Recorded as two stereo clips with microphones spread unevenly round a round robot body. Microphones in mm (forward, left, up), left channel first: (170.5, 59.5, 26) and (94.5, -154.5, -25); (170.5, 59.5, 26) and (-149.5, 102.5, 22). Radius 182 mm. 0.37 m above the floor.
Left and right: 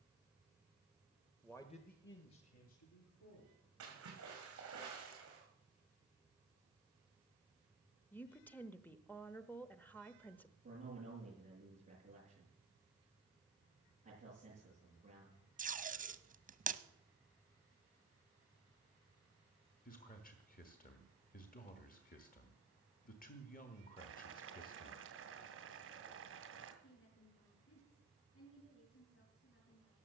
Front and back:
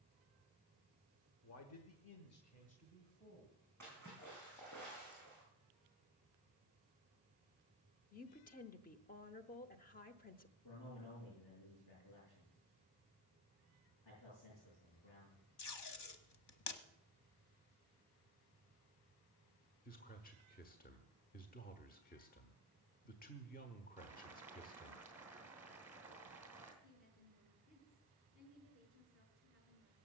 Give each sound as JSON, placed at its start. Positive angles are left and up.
{"t": 1.4, "sound": "a man speaking", "azimuth_deg": -30, "distance_m": 1.1}
{"t": 3.8, "sound": "a splash", "azimuth_deg": -90, "distance_m": 6.5}
{"t": 8.1, "sound": "a woman speaking", "azimuth_deg": -30, "distance_m": 0.8}
{"t": 10.6, "sound": "a man speaking", "azimuth_deg": -60, "distance_m": 8.0}
{"t": 15.6, "sound": "tape being pulled", "azimuth_deg": -55, "distance_m": 0.9}
{"t": 19.9, "sound": "a man speaking", "azimuth_deg": 30, "distance_m": 1.3}
{"t": 24.0, "sound": "boiling", "azimuth_deg": -105, "distance_m": 1.9}
{"t": 26.8, "sound": "a woman speaking", "azimuth_deg": 40, "distance_m": 6.5}